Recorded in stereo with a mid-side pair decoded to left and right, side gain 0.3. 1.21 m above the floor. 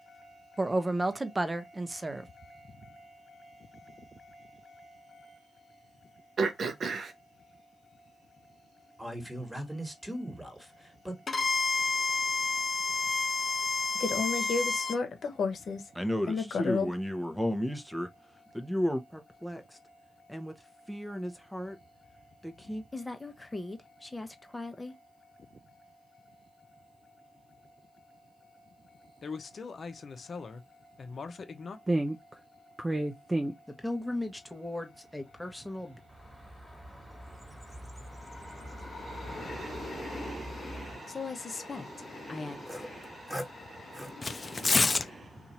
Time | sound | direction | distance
0.6 | a woman speaking | 30° right | 0.7 m
6.4 | throat clearing | 65° right | 0.6 m
9.0 | a man speaking | 15° right | 1.6 m
11.3 | a violin | 35° left | 0.8 m
13.9 | a woman speaking | 65° left | 1.0 m
15.9 | a man speaking | 5° right | 0.8 m
19.1 | a woman speaking | 5° right | 0.7 m
22.9 | a woman speaking | 15° left | 0.9 m
29.2 | a man speaking | 55° left | 0.7 m
31.9 | a woman speaking | 25° right | 0.6 m
33.7 | a woman speaking | straight ahead | 1.1 m
36.1 | a bird | 10° right | 1.7 m
41.1 | a woman speaking | 45° left | 0.8 m
42.7 | sawing | 10° right | 1.5 m
44.2 | tearing paper | 35° left | 0.5 m